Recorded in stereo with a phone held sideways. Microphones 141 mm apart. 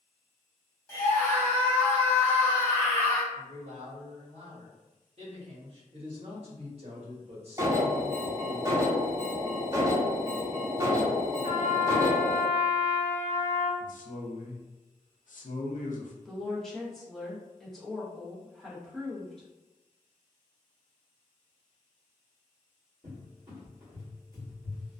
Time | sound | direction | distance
0.9 | a scream | 20° left (ahead or behind) | 1.1 m
3.3 | a man speaking | 50° right (ahead or behind) | 1.0 m
5.9 | a man speaking | 50° right (ahead or behind) | 1.0 m
7.6 | an alarm | 20° right (ahead or behind) | 0.6 m
11.4 | a trumpet | 60° left (ahead or behind) | 1.0 m
13.8 | a man speaking | 70° left (ahead or behind) | 0.6 m
16.2 | a woman speaking | centre (ahead or behind) | 0.8 m
23.0 | a cupboard door | 25° right (ahead or behind) | 1.2 m